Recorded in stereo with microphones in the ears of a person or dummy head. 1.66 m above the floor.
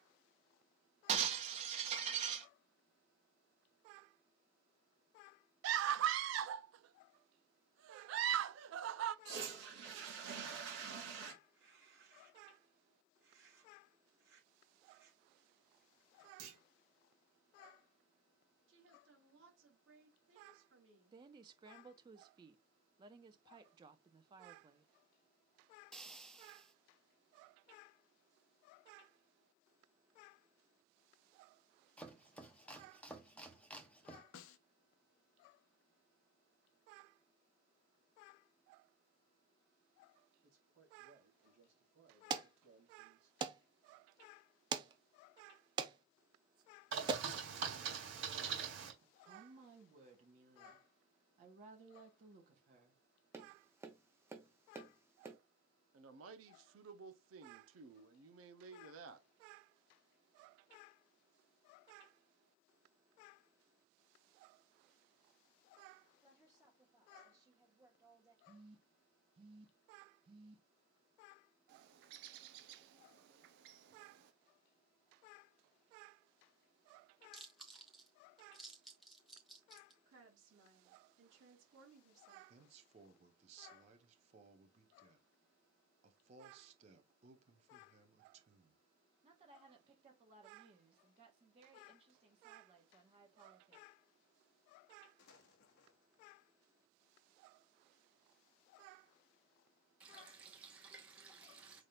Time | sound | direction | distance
1.1 | breaking glass | 40° right (ahead or behind) | 1.5 m
5.6 | a scream | 75° right (ahead or behind) | 0.5 m
9.2 | a toilet flushing | 80° right | 2.5 m
11.4 | tearing paper | 70° right (ahead or behind) | 3.5 m
16.4 | a clunk | 75° right (ahead or behind) | 1.8 m
18.7 | a woman speaking | 80° right | 2.5 m
21.1 | a woman speaking | 25° right (ahead or behind) | 0.9 m
25.9 | frying | 5° left (ahead or behind) | 0.6 m
32.0 | chopping | 5° left (ahead or behind) | 1.0 m
34.3 | a snare drum | 85° left | 0.6 m
40.4 | a man speaking | 80° right | 3 m
42.3 | an alarm | 25° right (ahead or behind) | 0.5 m
46.9 | a bird | 70° right (ahead or behind) | 4 m
49.0 | a woman speaking | 50° right (ahead or behind) | 1.7 m
53.3 | tapping | 15° right (ahead or behind) | 0.7 m
55.9 | a man speaking | 85° right | 1.1 m
66.2 | a woman speaking | 15° right (ahead or behind) | 1.9 m
68.5 | a phone buzzing | 35° right (ahead or behind) | 0.9 m
71.7 | a bird | 60° right (ahead or behind) | 0.7 m
77.3 | chewing | centre (ahead or behind) | 1.4 m
80.0 | a woman speaking | 90° right | 3.5 m
82.5 | a man speaking | 40° right (ahead or behind) | 1.3 m
89.2 | a woman speaking | 35° right (ahead or behind) | 1.4 m
95.2 | an explosion | 65° left (ahead or behind) | 1.0 m
100.0 | a running tap | 5° right (ahead or behind) | 1.1 m